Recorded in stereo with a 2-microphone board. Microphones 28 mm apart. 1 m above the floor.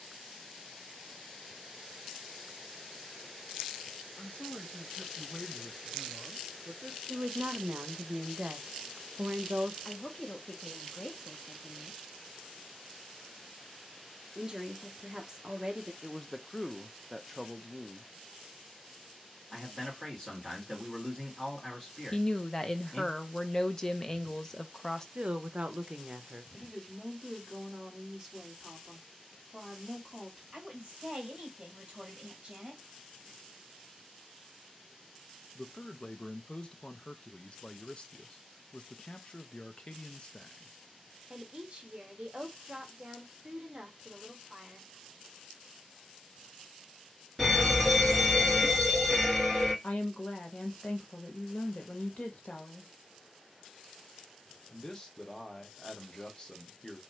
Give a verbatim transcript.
I feel like there's just a way to do love, but this... He was not a man to be in debt. Lorenzo, I hope you don't think I am grateful for something. Injury has perhaps already been... It was the crew that troubled me. I have been afraid sometimes that we were losing all our spirit. He knew that in her in... were no dim angles of cross... Still, without looking at her. It is no good going on in this way, Papa. For I have no call. I wouldn't say anything, retorted Aunt Janet. The third labor imposed upon Hercules by Eurystheus was the capture of the Arcadian stag. And each year the oak dropped down food enough for the little fire. I am glad and thankful that you learned it when you did, Fowler. This that I, Adam Jeffson, here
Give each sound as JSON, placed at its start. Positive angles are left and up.
{"t": 4.2, "sound": "a man speaking", "side_deg": 60, "distance_m": 1.2}
{"t": 7.1, "sound": "a woman speaking", "side_deg": -65, "distance_m": 0.5}
{"t": 9.8, "sound": "a woman speaking", "side_deg": 35, "distance_m": 0.9}
{"t": 14.3, "sound": "a woman speaking", "side_deg": -20, "distance_m": 0.7}
{"t": 16.0, "sound": "a man speaking", "side_deg": 10, "distance_m": 0.6}
{"t": 19.5, "sound": "a man speaking", "side_deg": 15, "distance_m": 1.9}
{"t": 22.1, "sound": "a woman speaking", "side_deg": 25, "distance_m": 0.5}
{"t": 25.1, "sound": "a woman speaking", "side_deg": -50, "distance_m": 0.5}
{"t": 26.5, "sound": "a woman speaking", "side_deg": -5, "distance_m": 2.0}
{"t": 30.5, "sound": "a woman speaking", "side_deg": -25, "distance_m": 1.9}
{"t": 35.5, "sound": "a man speaking", "side_deg": 40, "distance_m": 0.5}
{"t": 41.3, "sound": "a woman speaking", "side_deg": -35, "distance_m": 1.1}
{"t": 47.4, "sound": "a fire alarm", "side_deg": 15, "distance_m": 1.6}
{"t": 49.8, "sound": "a woman speaking", "side_deg": 55, "distance_m": 1.0}
{"t": 54.7, "sound": "a man speaking", "side_deg": 25, "distance_m": 0.8}